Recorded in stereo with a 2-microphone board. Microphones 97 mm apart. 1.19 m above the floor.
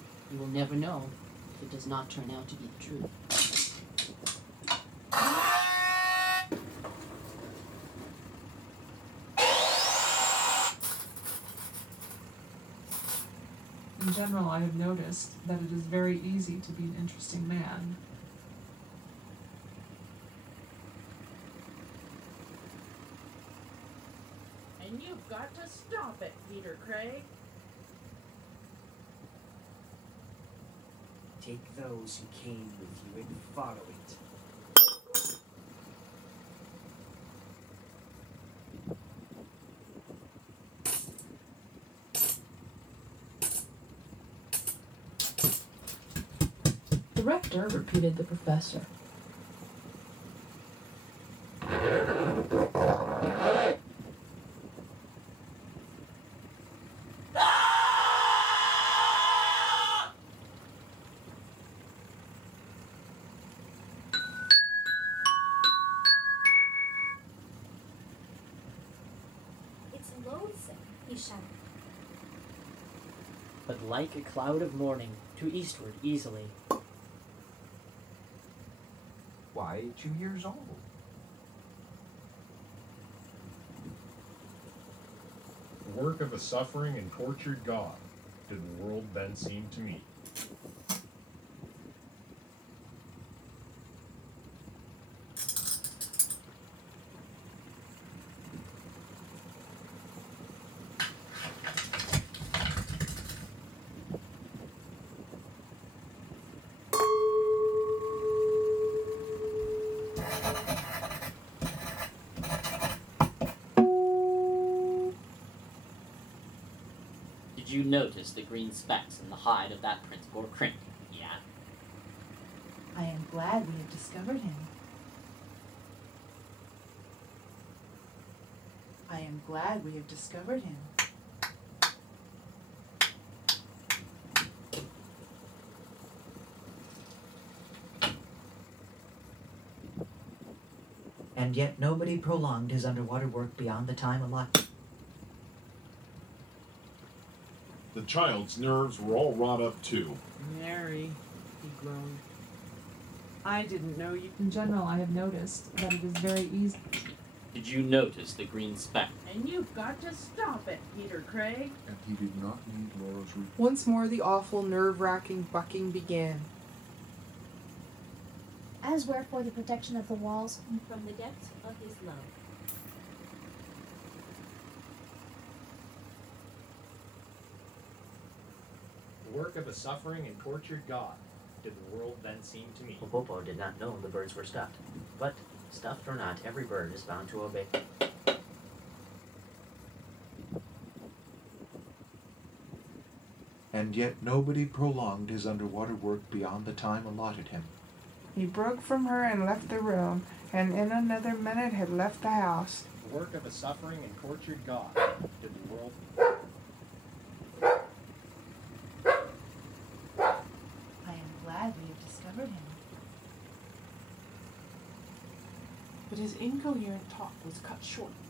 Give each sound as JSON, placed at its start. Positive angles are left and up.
{"t": 0.3, "sound": "a woman speaking", "side_deg": -15, "distance_m": 1.2}
{"t": 3.3, "sound": "crushing", "side_deg": 50, "distance_m": 1.9}
{"t": 5.1, "sound": "a blender", "side_deg": 50, "distance_m": 1.7}
{"t": 6.5, "sound": "running footsteps", "side_deg": 10, "distance_m": 1.2}
{"t": 9.4, "sound": "sawing", "side_deg": 20, "distance_m": 0.9}
{"t": 10.8, "sound": "cutlery clinking", "side_deg": 45, "distance_m": 0.5}
{"t": 14.0, "sound": "a woman speaking", "side_deg": 55, "distance_m": 1.6}
{"t": 24.8, "sound": "a woman speaking", "side_deg": -25, "distance_m": 0.7}
{"t": 31.4, "sound": "a man speaking", "side_deg": 0, "distance_m": 1.1}
{"t": 34.8, "sound": "breaking glass", "side_deg": -25, "distance_m": 0.5}
{"t": 40.9, "sound": "a dropped coin", "side_deg": 15, "distance_m": 1.3}
{"t": 45.2, "sound": "tape being pulled", "side_deg": 50, "distance_m": 1.5}
{"t": 47.2, "sound": "a woman speaking", "side_deg": 50, "distance_m": 1.4}
{"t": 51.6, "sound": "a zipper", "side_deg": -10, "distance_m": 1.0}
{"t": 57.4, "sound": "a scream", "side_deg": 45, "distance_m": 1.7}
{"t": 64.1, "sound": "a chime", "side_deg": 50, "distance_m": 0.7}
{"t": 69.9, "sound": "a woman speaking", "side_deg": 50, "distance_m": 1.6}
{"t": 73.7, "sound": "a man speaking", "side_deg": -30, "distance_m": 0.7}
{"t": 76.7, "sound": "a pop", "side_deg": -15, "distance_m": 0.6}
{"t": 79.5, "sound": "a man speaking", "side_deg": 55, "distance_m": 1.5}
{"t": 85.8, "sound": "a man speaking", "side_deg": 50, "distance_m": 1.7}
{"t": 90.2, "sound": "tape being pulled", "side_deg": -45, "distance_m": 0.8}
{"t": 95.4, "sound": "keys jangling", "side_deg": 60, "distance_m": 0.7}
{"t": 101.0, "sound": "crumpling", "side_deg": 45, "distance_m": 1.9}
{"t": 106.9, "sound": "a clink", "side_deg": -30, "distance_m": 0.6}
{"t": 109.6, "sound": "writing", "side_deg": 30, "distance_m": 1.4}
{"t": 113.8, "sound": "a guitar", "side_deg": -10, "distance_m": 0.6}
{"t": 117.6, "sound": "a man speaking", "side_deg": 50, "distance_m": 0.8}
{"t": 122.9, "sound": "a woman speaking", "side_deg": 65, "distance_m": 1.3}
{"t": 129.1, "sound": "a woman speaking", "side_deg": 65, "distance_m": 1.2}
{"t": 131.0, "sound": "a clap", "side_deg": 25, "distance_m": 1.0}
{"t": 134.7, "sound": "a drawer", "side_deg": 50, "distance_m": 0.8}
{"t": 141.4, "sound": "a man speaking", "side_deg": 75, "distance_m": 1.2}
{"t": 144.5, "sound": "breaking glass", "side_deg": -50, "distance_m": 0.6}
{"t": 147.9, "sound": "a man speaking", "side_deg": 80, "distance_m": 0.8}
{"t": 150.4, "sound": "a woman speaking", "side_deg": 25, "distance_m": 0.7}
{"t": 154.4, "sound": "a woman speaking", "side_deg": -30, "distance_m": 0.6}
{"t": 155.7, "sound": "a pop", "side_deg": -20, "distance_m": 0.9}
{"t": 157.6, "sound": "a man speaking", "side_deg": -5, "distance_m": 0.7}
{"t": 159.2, "sound": "a woman speaking", "side_deg": 40, "distance_m": 1.0}
{"t": 161.9, "sound": "a man speaking", "side_deg": -40, "distance_m": 0.6}
{"t": 163.6, "sound": "a woman speaking", "side_deg": -20, "distance_m": 0.7}
{"t": 168.8, "sound": "a woman speaking", "side_deg": -40, "distance_m": 0.7}
{"t": 170.9, "sound": "a woman speaking", "side_deg": 75, "distance_m": 1.1}
{"t": 172.7, "sound": "a dropped coin", "side_deg": -15, "distance_m": 1.5}
{"t": 179.2, "sound": "a man speaking", "side_deg": 75, "distance_m": 1.2}
{"t": 183.0, "sound": "a man speaking", "side_deg": 15, "distance_m": 1.1}
{"t": 187.7, "sound": "knocking", "side_deg": 85, "distance_m": 1.1}
{"t": 193.7, "sound": "a man speaking", "side_deg": 70, "distance_m": 0.6}
{"t": 198.4, "sound": "a woman speaking", "side_deg": 15, "distance_m": 0.6}
{"t": 203.0, "sound": "a man speaking", "side_deg": -50, "distance_m": 0.6}
{"t": 204.9, "sound": "a dog barking", "side_deg": 15, "distance_m": 1.2}
{"t": 211.0, "sound": "a woman speaking", "side_deg": -15, "distance_m": 1.3}
{"t": 216.1, "sound": "a woman speaking", "side_deg": 40, "distance_m": 0.8}